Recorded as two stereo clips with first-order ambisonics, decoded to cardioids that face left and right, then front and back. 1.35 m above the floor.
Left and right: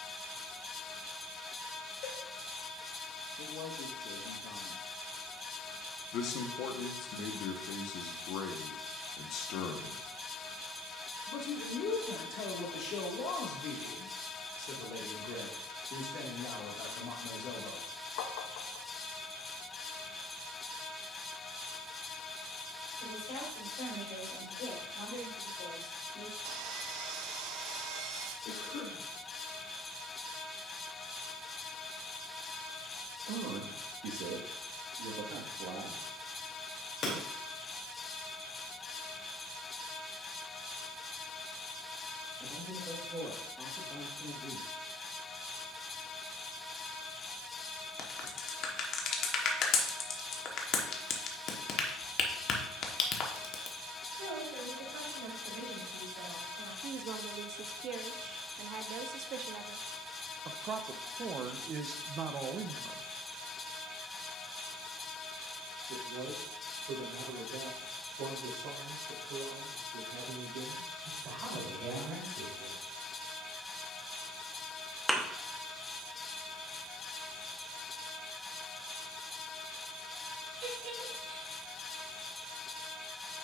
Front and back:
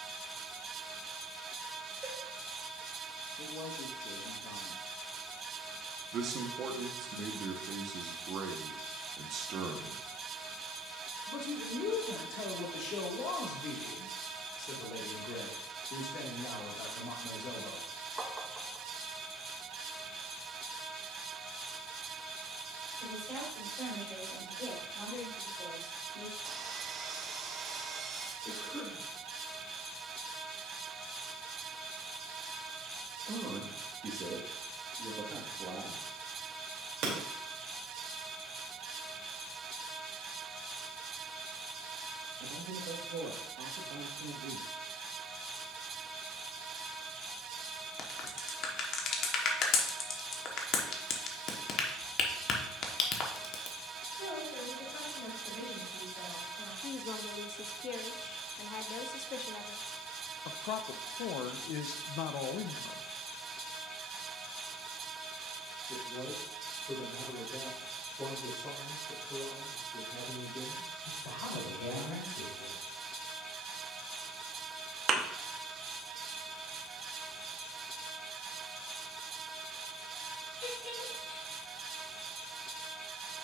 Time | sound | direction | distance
2.0 | a cowbell | 110° left | 2.5 m
3.4 | a man speaking | 55° left | 1.5 m
6.1 | a man speaking | 125° left | 1.1 m
11.3 | a man speaking | 50° left | 1.7 m
18.2 | tapping | 100° left | 0.6 m
23.0 | a woman speaking | 70° left | 3.5 m
26.4 | sawing | 120° right | 0.6 m
28.4 | a cough | 65° left | 2 m
33.3 | a man speaking | 110° right | 1.4 m
37.0 | breaking glass | 145° left | 2.5 m
42.4 | a man speaking | 170° right | 1.3 m
48.0 | a crack | 45° left | 1.0 m
54.0 | a woman speaking | 65° right | 3.5 m
56.8 | a woman speaking | 50° right | 0.7 m
60.5 | a man speaking | 30° right | 0.7 m
65.9 | a man speaking | 75° right | 3.5 m
71.0 | a woman speaking | 35° right | 3 m
75.1 | a thud | 175° right | 0.8 m
80.6 | a giggle | 50° right | 2.5 m